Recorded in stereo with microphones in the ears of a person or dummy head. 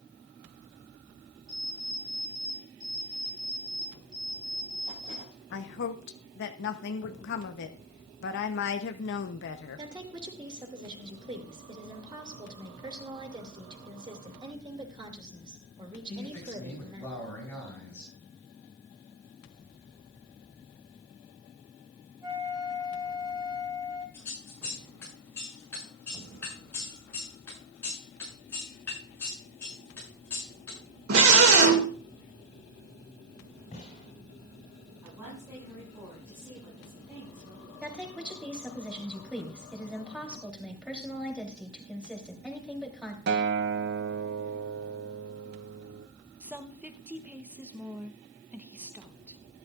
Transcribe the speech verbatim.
I hoped that nothing would come of it, but I might have known better. Now take which of these suppositions you please. It is impossible to make personal identity to consist of anything but consciousness, or reach he any further me with than that. Glowering eyes. Suppositions you please. It is impossible to make personal identity to consist of anything but con- Some fifty paces more, and he stopped.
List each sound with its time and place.
1.5 s an alarm clock: 30° right (ahead or behind), 8.5 m
5.5 s a woman speaking: 65° left (ahead or behind), 0.9 m
9.8 s a woman speaking: 25° right (ahead or behind), 2.5 m
16.1 s a man speaking: 10° left (ahead or behind), 9 m
22.2 s a flute: 20° right (ahead or behind), 9.5 m
24.1 s scissors: 10° left (ahead or behind), 7.5 m
31.1 s a scream: 75° right (ahead or behind), 2.5 m
33.7 s a gunshot: 40° left (ahead or behind), 8.5 m
35.0 s a woman speaking: 15° right (ahead or behind), 7 m
37.8 s a woman speaking: centre (ahead or behind), 3.5 m
43.3 s a guitar: 60° right (ahead or behind), 0.7 m
46.4 s a woman speaking: 5° right (ahead or behind), 1.0 m